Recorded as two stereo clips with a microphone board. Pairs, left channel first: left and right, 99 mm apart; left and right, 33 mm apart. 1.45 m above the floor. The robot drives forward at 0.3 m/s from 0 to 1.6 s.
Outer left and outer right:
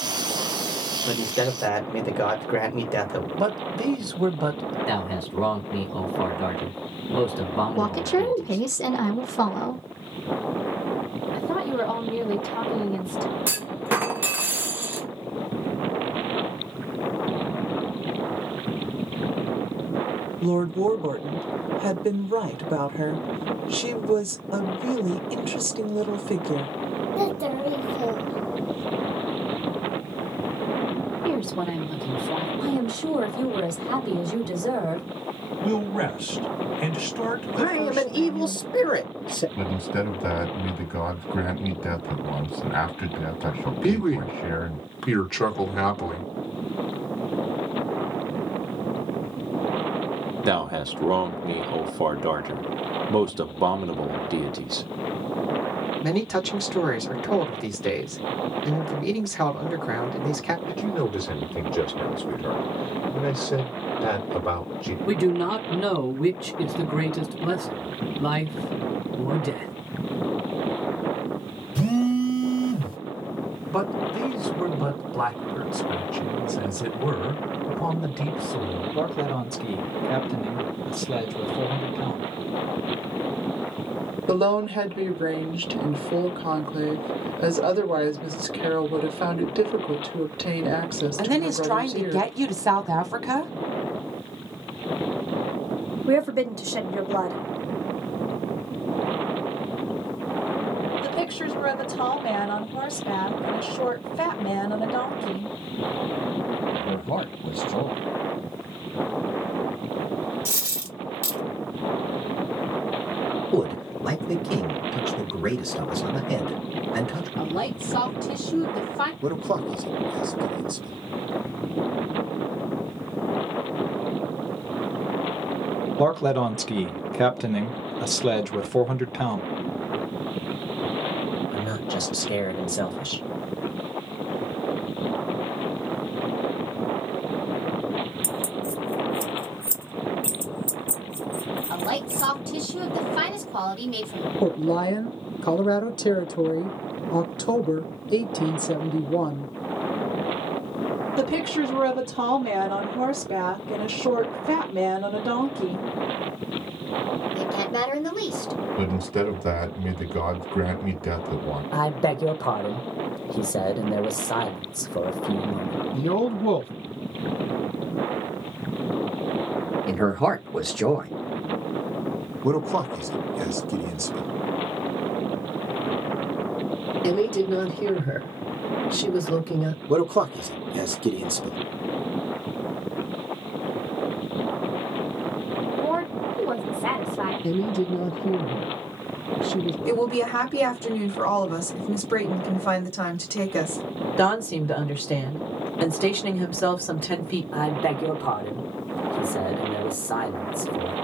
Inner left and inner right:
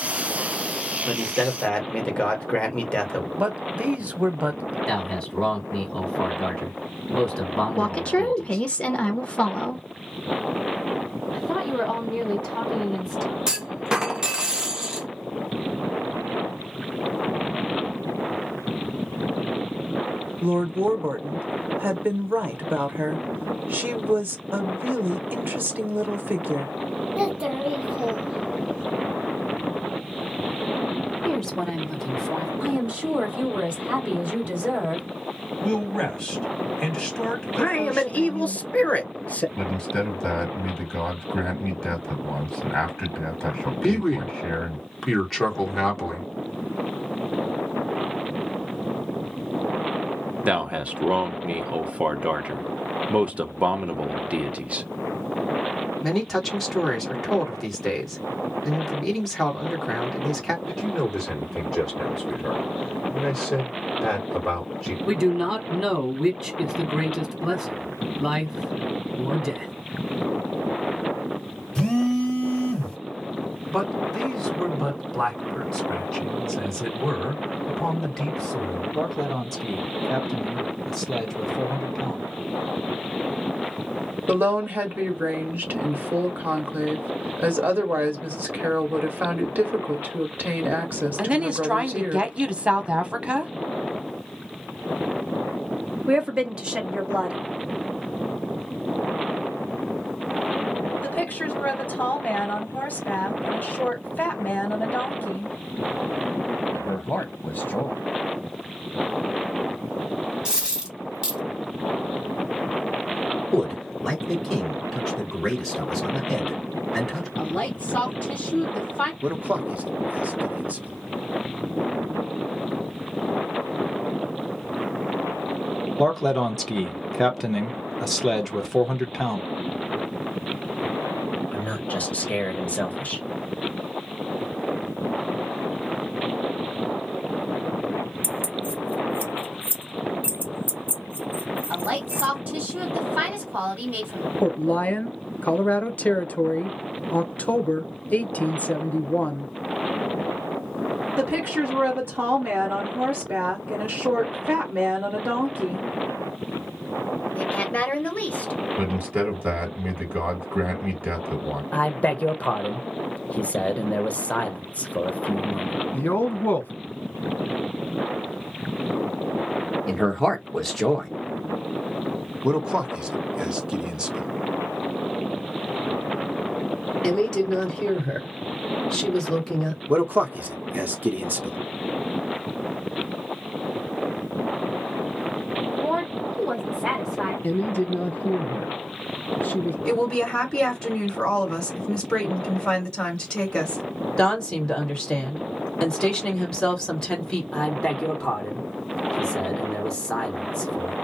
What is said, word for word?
But instead of that, may the gods grant me death of... But these were but... Thou hast wronged me, O Far-Darter. Most abominable. Walk at your own pace, and I will follow. I thought you were all merely talking against... Lord Warburton had been right about her. She was a really interesting little figure. Here's what I'm looking for. I am sure if you were as happy as you deserve... We'll rest and start the I am an evil spirit. But instead of that, may the gods grant me death at once, and after death I shall pay my share. Peter chuckled happily. Thou hast wronged me, O Far-Darter, most abominable of deities. Many touching stories are told of these days, and of the meetings held underground in these caverns. Did you notice anything just now, sweetheart, when I said that about Jesus? We do not know which is the greatest blessing, life or death. But these were but blackbird scratchings, as it were, upon the deep soil. Bart Ledonsky, captaining a sledge with four hundred pounds. The loan had to be arranged in full conclave, as otherwise Missus Carroll would have found it difficult to obtain access to her brother's ear. And then he's trying to get you to South Africa? We are forbidden to shed your blood. The pictures were of a tall man on horseback and a short, fat man on a donkey. Her heart was full. Would, like the king, touch the greatest of us on the head, and touch a light, soft tissue of the fine... What o'clock is it? Asked Nancy. Lark Ledonsky, captaining a sledge with four hundred pounds. I'm not just scared and selfish. A light, soft tissue of the finest quality made from Port Lyon, Colorado Territory, October eighteen seventy-one. The pictures were of a tall man on horseback and a short, fat man on a donkey. It can't matter in the least. But instead of that, may the gods grant me death at once. I beg your pardon, he said, and there was silence for a few moments. The old wolf. In her heart was joy. What o'clock is it? Asked Gideon Smith. Emmy did not hear her. She was looking up. What o'clock is it? Asked Gideon Smith. Lord, he wasn't satisfied. Emmy did not hear her. She was... It will be a happy afternoon for all of us if Miss Brayton can find the time to take us. Don seemed to understand, and stationing himself some ten feet... I beg your pardon, he said, and there was silence for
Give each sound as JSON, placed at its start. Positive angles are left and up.
{"t": 1.1, "sound": "a man speaking", "side_deg": 30, "distance_m": 1.1}
{"t": 3.4, "sound": "a man speaking", "side_deg": -45, "distance_m": 0.7}
{"t": 4.8, "sound": "a man speaking", "side_deg": 20, "distance_m": 1.6}
{"t": 7.8, "sound": "a woman speaking", "side_deg": 30, "distance_m": 0.7}
{"t": 11.3, "sound": "a woman speaking", "side_deg": 15, "distance_m": 1.6}
{"t": 13.5, "sound": "a clunk", "side_deg": -20, "distance_m": 0.5}
{"t": 20.4, "sound": "a woman speaking", "side_deg": -75, "distance_m": 0.7}
{"t": 27.2, "sound": "a child speaking", "side_deg": -30, "distance_m": 0.9}
{"t": 31.2, "sound": "a woman speaking", "side_deg": 10, "distance_m": 1.1}
{"t": 32.6, "sound": "a woman speaking", "side_deg": -40, "distance_m": 1.3}
{"t": 35.6, "sound": "a man speaking", "side_deg": 10, "distance_m": 1.7}
{"t": 37.6, "sound": "a man speaking", "side_deg": 45, "distance_m": 0.6}
{"t": 39.6, "sound": "a man speaking", "side_deg": 10, "distance_m": 1.7}
{"t": 43.8, "sound": "a man speaking", "side_deg": 0, "distance_m": 1.2}
{"t": 50.4, "sound": "a man speaking", "side_deg": -45, "distance_m": 0.5}
{"t": 56.0, "sound": "a man speaking", "side_deg": 0, "distance_m": 1.2}
{"t": 60.7, "sound": "a man speaking", "side_deg": 10, "distance_m": 1.4}
{"t": 65.0, "sound": "a man speaking", "side_deg": -25, "distance_m": 0.6}
{"t": 71.8, "sound": "a phone buzzing", "side_deg": 10, "distance_m": 1.2}
{"t": 73.7, "sound": "a man speaking", "side_deg": 5, "distance_m": 1.6}
{"t": 79.0, "sound": "a man speaking", "side_deg": 5, "distance_m": 0.9}
{"t": 84.3, "sound": "a woman speaking", "side_deg": -65, "distance_m": 1.0}
{"t": 91.2, "sound": "a woman speaking", "side_deg": -35, "distance_m": 0.7}
{"t": 96.1, "sound": "a woman speaking", "side_deg": -30, "distance_m": 0.9}
{"t": 101.0, "sound": "a woman speaking", "side_deg": 50, "distance_m": 1.3}
{"t": 106.7, "sound": "a man speaking", "side_deg": 65, "distance_m": 0.7}
{"t": 110.5, "sound": "a dropped coin", "side_deg": -25, "distance_m": 1.6}
{"t": 113.5, "sound": "a man speaking", "side_deg": -5, "distance_m": 1.3}
{"t": 117.4, "sound": "a woman speaking", "side_deg": 50, "distance_m": 1.1}
{"t": 119.2, "sound": "a man speaking", "side_deg": -50, "distance_m": 0.6}
{"t": 126.0, "sound": "a man speaking", "side_deg": 0, "distance_m": 0.6}
{"t": 131.5, "sound": "a man speaking", "side_deg": 40, "distance_m": 1.2}
{"t": 138.2, "sound": "keys jangling", "side_deg": -60, "distance_m": 1.1}
{"t": 141.7, "sound": "a woman speaking", "side_deg": -60, "distance_m": 1.5}
{"t": 144.4, "sound": "a woman speaking", "side_deg": 45, "distance_m": 0.5}
{"t": 151.2, "sound": "a woman speaking", "side_deg": -60, "distance_m": 1.0}
{"t": 157.3, "sound": "a woman speaking", "side_deg": 45, "distance_m": 1.1}
{"t": 158.8, "sound": "a man speaking", "side_deg": -55, "distance_m": 1.4}
{"t": 161.7, "sound": "a man speaking", "side_deg": 45, "distance_m": 0.7}
{"t": 165.9, "sound": "a man speaking", "side_deg": 70, "distance_m": 0.7}
{"t": 169.9, "sound": "a man speaking", "side_deg": 5, "distance_m": 0.9}
{"t": 172.4, "sound": "a man speaking", "side_deg": -30, "distance_m": 0.7}
{"t": 177.0, "sound": "a woman speaking", "side_deg": 20, "distance_m": 1.4}
{"t": 179.9, "sound": "a man speaking", "side_deg": -65, "distance_m": 0.7}
{"t": 185.8, "sound": "a woman speaking", "side_deg": -10, "distance_m": 0.7}
{"t": 187.4, "sound": "a woman speaking", "side_deg": 85, "distance_m": 0.5}
{"t": 189.8, "sound": "a woman speaking", "side_deg": 25, "distance_m": 1.4}
{"t": 194.2, "sound": "a woman speaking", "side_deg": 15, "distance_m": 1.4}
{"t": 197.5, "sound": "a man speaking", "side_deg": 20, "distance_m": 1.3}